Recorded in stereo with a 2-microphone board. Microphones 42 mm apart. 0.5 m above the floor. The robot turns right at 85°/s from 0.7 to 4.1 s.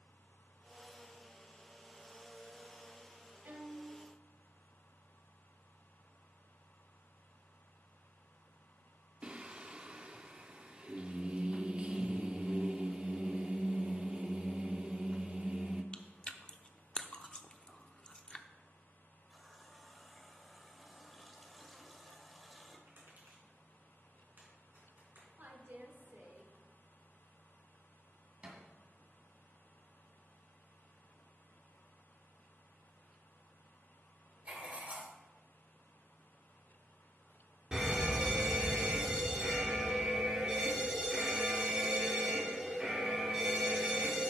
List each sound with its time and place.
3.4 s a violin: 60° right, 1.2 m; by 4.0 s 15° right, 1.2 m
9.2 s singing: 25° right (ahead or behind), 0.6 m
15.9 s chewing: 25° left (ahead or behind), 0.6 m
19.3 s a running tap: centre (ahead or behind), 1.4 m
22.9 s tapping: 55° right (ahead or behind), 4 m
25.4 s a woman speaking: 45° right (ahead or behind), 1.7 m
28.4 s a thud: 25° right (ahead or behind), 2 m
34.5 s writing: 35° right (ahead or behind), 2.5 m
37.7 s a fire alarm: 15° right (ahead or behind), 2.0 m